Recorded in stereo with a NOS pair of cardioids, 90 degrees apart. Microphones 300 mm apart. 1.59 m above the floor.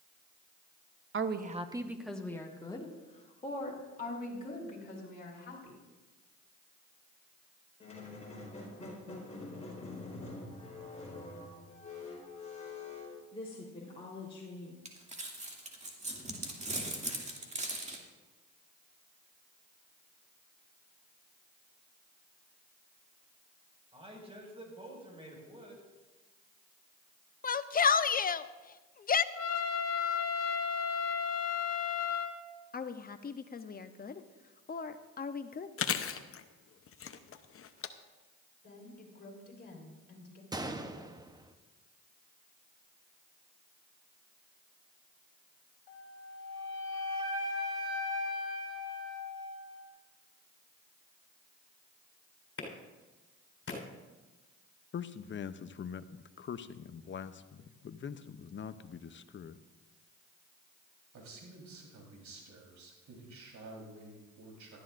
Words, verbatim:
Are we happy because we are good? Or are we good because we are happy? This had been all a dream. I judge that both are made of wood. We'll kill you! Get... Are we happy because we are good? Or are we good? Then it groped again and again. First advances were met with cursing and blasphemy, but Vincent was not to be discouraged. I've seen him sit on these stairs, in his shadowy porch house.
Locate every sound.
1.1 s a woman speaking: 45° right, 1.1 m; by 5.8 s 35° left, 5.5 m
7.8 s a squeak: 20° left, 4.5 m
13.3 s a woman speaking: 20° left, 3.5 m
14.8 s crumpling: 25° right, 2.5 m
23.9 s a man speaking: 20° right, 5.5 m
27.4 s a shout: 30° left, 0.7 m
29.3 s a trumpet: 55° left, 1.3 m
32.7 s a woman speaking: 30° left, 0.8 m
35.8 s chewing: 50° left, 0.9 m
38.6 s a woman speaking: 35° left, 5.5 m
40.5 s a gunshot: 15° right, 1.0 m
45.9 s a flute: 40° left, 3 m
52.6 s a clap: 45° left, 4.5 m
54.9 s a man speaking: 40° left, 0.8 m
61.1 s a man speaking: 70° right, 4 m